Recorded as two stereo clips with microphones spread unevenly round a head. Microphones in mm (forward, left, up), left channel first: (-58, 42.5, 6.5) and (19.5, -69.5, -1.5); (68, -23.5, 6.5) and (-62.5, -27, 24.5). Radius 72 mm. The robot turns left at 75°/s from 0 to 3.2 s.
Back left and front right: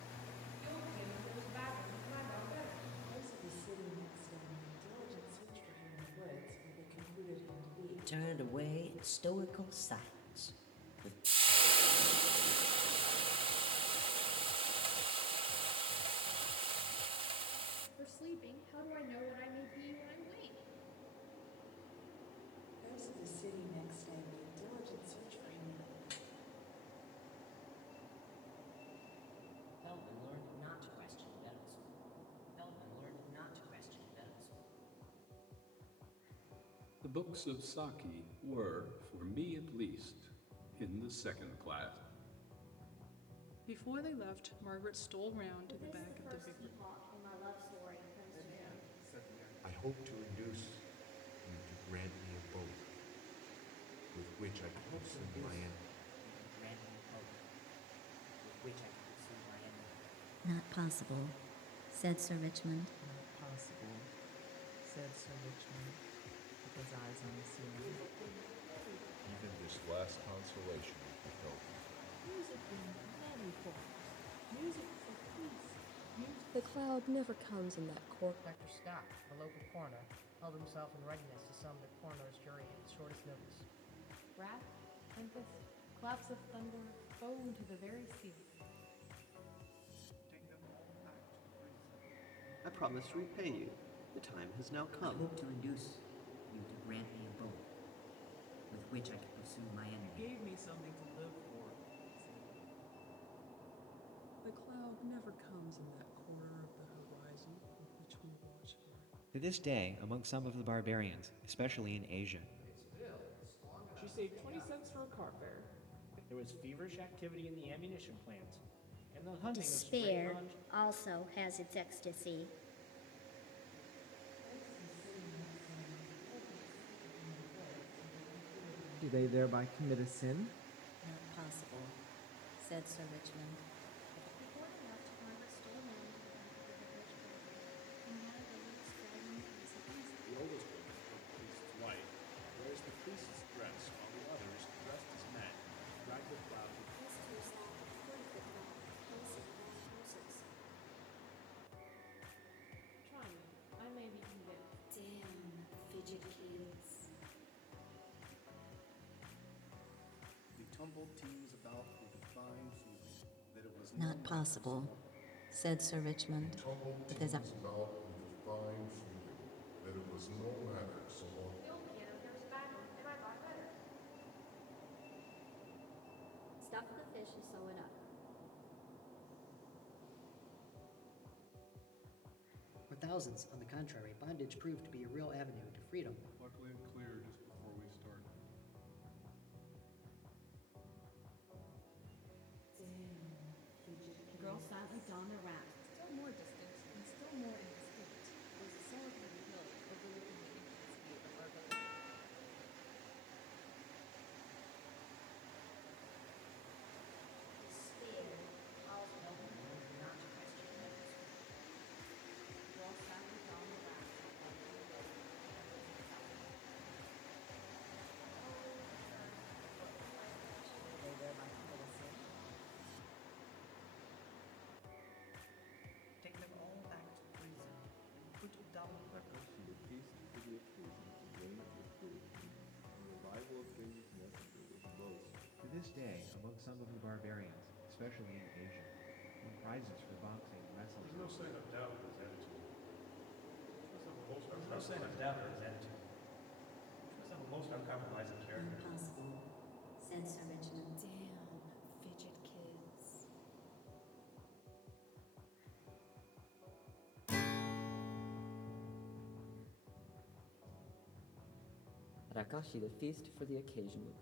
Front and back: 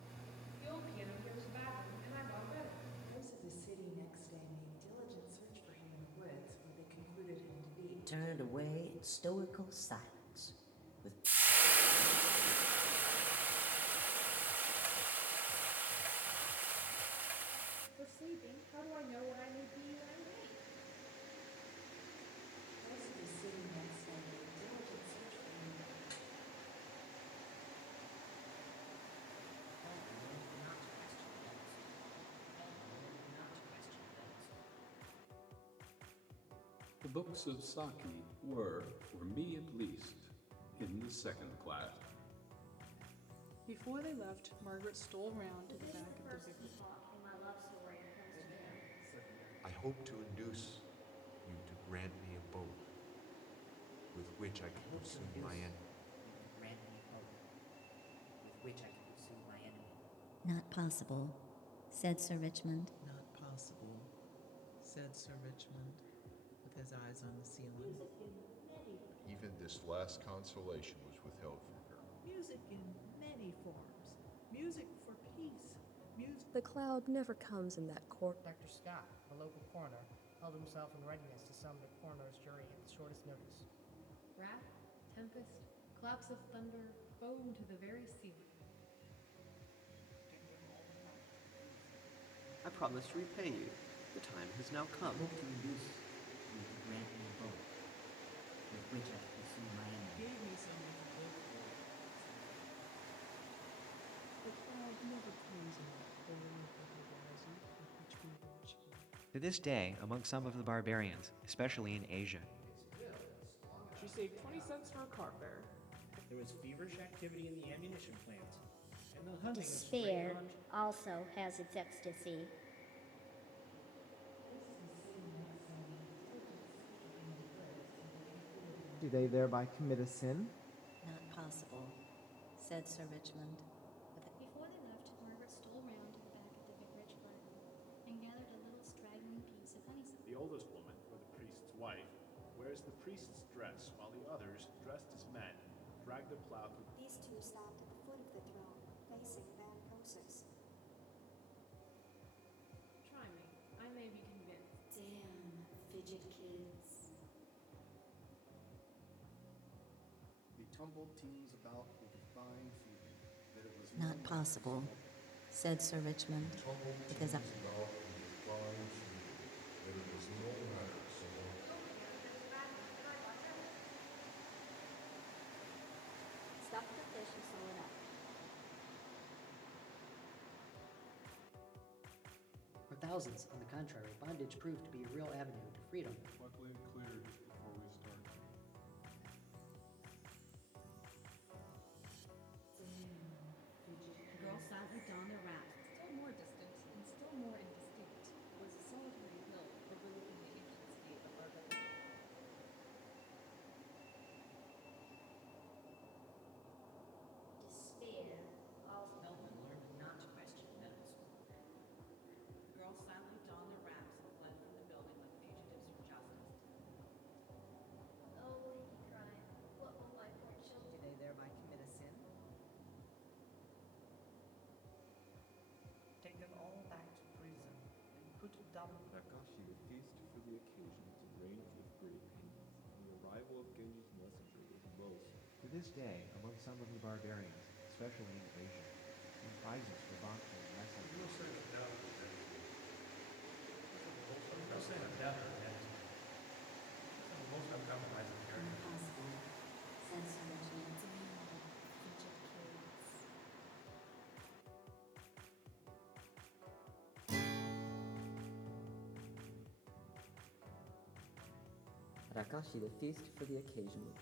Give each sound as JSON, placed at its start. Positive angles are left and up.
{"t": 0.6, "sound": "a woman speaking", "azimuth_deg": -70, "distance_m": 9.5}
{"t": 3.1, "sound": "a woman speaking", "azimuth_deg": 20, "distance_m": 6.0}
{"t": 8.1, "sound": "a woman speaking", "azimuth_deg": 70, "distance_m": 1.5}
{"t": 11.2, "sound": "frying", "azimuth_deg": -105, "distance_m": 0.6}
{"t": 18.0, "sound": "a woman speaking", "azimuth_deg": 105, "distance_m": 4.0}
{"t": 22.8, "sound": "a woman speaking", "azimuth_deg": 65, "distance_m": 5.5}
{"t": 26.0, "sound": "dripping", "azimuth_deg": 70, "distance_m": 2.0}
{"t": 29.8, "sound": "a man speaking", "azimuth_deg": 10, "distance_m": 6.5}
{"t": 32.6, "sound": "a man speaking", "azimuth_deg": -20, "distance_m": 9.0}
{"t": 37.0, "sound": "a man speaking", "azimuth_deg": -65, "distance_m": 2.5}
{"t": 43.7, "sound": "a woman speaking", "azimuth_deg": 110, "distance_m": 1.0}
{"t": 45.7, "sound": "a woman speaking", "azimuth_deg": 15, "distance_m": 4.0}
{"t": 48.3, "sound": "a man speaking", "azimuth_deg": 50, "distance_m": 4.5}
{"t": 49.6, "sound": "a man speaking", "azimuth_deg": -85, "distance_m": 2.0}
{"t": 54.7, "sound": "a man speaking", "azimuth_deg": -10, "distance_m": 3.5}
{"t": 60.4, "sound": "a woman speaking", "azimuth_deg": -30, "distance_m": 0.7}
{"t": 63.0, "sound": "a woman speaking", "azimuth_deg": 20, "distance_m": 1.0}
{"t": 67.8, "sound": "a woman speaking", "azimuth_deg": -30, "distance_m": 5.5}
{"t": 69.1, "sound": "a man speaking", "azimuth_deg": -95, "distance_m": 2.0}
{"t": 72.2, "sound": "a woman speaking", "azimuth_deg": 0, "distance_m": 1.5}
{"t": 76.5, "sound": "a woman speaking", "azimuth_deg": -110, "distance_m": 0.5}
{"t": 78.4, "sound": "a man speaking", "azimuth_deg": -115, "distance_m": 1.4}
{"t": 84.4, "sound": "a woman speaking", "azimuth_deg": 25, "distance_m": 3.0}
{"t": 90.3, "sound": "a man speaking", "azimuth_deg": -35, "distance_m": 5.0}
{"t": 92.6, "sound": "a man speaking", "azimuth_deg": -85, "distance_m": 1.6}
{"t": 95.0, "sound": "a man speaking", "azimuth_deg": 100, "distance_m": 3.5}
{"t": 100.0, "sound": "a woman speaking", "azimuth_deg": 45, "distance_m": 2.0}
{"t": 104.4, "sound": "a woman speaking", "azimuth_deg": -35, "distance_m": 1.4}
{"t": 109.3, "sound": "a man speaking", "azimuth_deg": -90, "distance_m": 0.8}
{"t": 112.6, "sound": "a man speaking", "azimuth_deg": 45, "distance_m": 7.5}
{"t": 114.0, "sound": "a woman speaking", "azimuth_deg": -90, "distance_m": 1.6}
{"t": 116.3, "sound": "a man speaking", "azimuth_deg": 30, "distance_m": 2.5}
{"t": 119.5, "sound": "a woman speaking", "azimuth_deg": 95, "distance_m": 1.0}
{"t": 124.4, "sound": "a woman speaking", "azimuth_deg": 0, "distance_m": 9.5}
{"t": 129.0, "sound": "a man speaking", "azimuth_deg": -65, "distance_m": 0.6}
{"t": 131.0, "sound": "a woman speaking", "azimuth_deg": -80, "distance_m": 2.5}
{"t": 134.4, "sound": "a woman speaking", "azimuth_deg": -35, "distance_m": 3.5}
{"t": 140.3, "sound": "a man speaking", "azimuth_deg": 90, "distance_m": 1.7}
{"t": 147.0, "sound": "a woman speaking", "azimuth_deg": -65, "distance_m": 4.0}
{"t": 153.0, "sound": "a woman speaking", "azimuth_deg": -5, "distance_m": 3.5}
{"t": 154.9, "sound": "a woman speaking", "azimuth_deg": 70, "distance_m": 4.5}
{"t": 160.6, "sound": "a man speaking", "azimuth_deg": 70, "distance_m": 2.5}
{"t": 164.0, "sound": "a woman speaking", "azimuth_deg": -115, "distance_m": 1.0}
{"t": 166.4, "sound": "a man speaking", "azimuth_deg": 50, "distance_m": 7.5}
{"t": 171.6, "sound": "a woman speaking", "azimuth_deg": 20, "distance_m": 6.5}
{"t": 176.6, "sound": "a woman speaking", "azimuth_deg": -85, "distance_m": 2.0}
{"t": 182.9, "sound": "a man speaking", "azimuth_deg": 90, "distance_m": 1.5}
{"t": 186.4, "sound": "a man speaking", "azimuth_deg": -60, "distance_m": 3.5}
{"t": 192.7, "sound": "a woman speaking", "azimuth_deg": 20, "distance_m": 4.5}
{"t": 194.3, "sound": "a woman speaking", "azimuth_deg": -10, "distance_m": 2.0}
{"t": 195.8, "sound": "a woman speaking", "azimuth_deg": 60, "distance_m": 1.9}
{"t": 201.7, "sound": "a guitar", "azimuth_deg": 40, "distance_m": 0.8}
{"t": 207.6, "sound": "a woman speaking", "azimuth_deg": 60, "distance_m": 6.0}
{"t": 209.2, "sound": "a man speaking", "azimuth_deg": 20, "distance_m": 8.5}
{"t": 212.7, "sound": "a woman speaking", "azimuth_deg": -5, "distance_m": 6.5}
{"t": 218.3, "sound": "a woman speaking", "azimuth_deg": 65, "distance_m": 5.0}
{"t": 220.9, "sound": "a man speaking", "azimuth_deg": 30, "distance_m": 2.0}
{"t": 226.2, "sound": "a man speaking", "azimuth_deg": 95, "distance_m": 2.5}
{"t": 229.1, "sound": "a man speaking", "azimuth_deg": -15, "distance_m": 1.8}
{"t": 235.6, "sound": "a man speaking", "azimuth_deg": -60, "distance_m": 1.3}
{"t": 241.0, "sound": "a man speaking", "azimuth_deg": 5, "distance_m": 7.5}
{"t": 244.5, "sound": "a man speaking", "azimuth_deg": 0, "distance_m": 9.5}
{"t": 248.5, "sound": "a woman speaking", "azimuth_deg": 75, "distance_m": 4.5}
{"t": 251.0, "sound": "a woman speaking", "azimuth_deg": 65, "distance_m": 2.0}
{"t": 257.3, "sound": "a guitar", "azimuth_deg": -170, "distance_m": 1.1}
{"t": 262.3, "sound": "a man speaking", "azimuth_deg": 65, "distance_m": 1.2}